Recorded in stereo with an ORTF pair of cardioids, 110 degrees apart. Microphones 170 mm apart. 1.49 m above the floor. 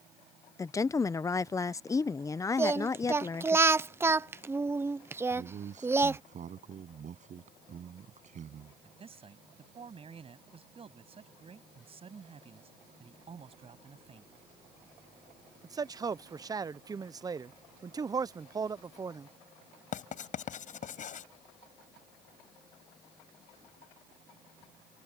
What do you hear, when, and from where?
0.6 s a woman speaking: 20° left
2.6 s singing: 15° right
5.3 s a man speaking: 45° right
8.8 s a man speaking: 35° right
15.6 s a man speaking: 20° right
19.9 s writing: 50° left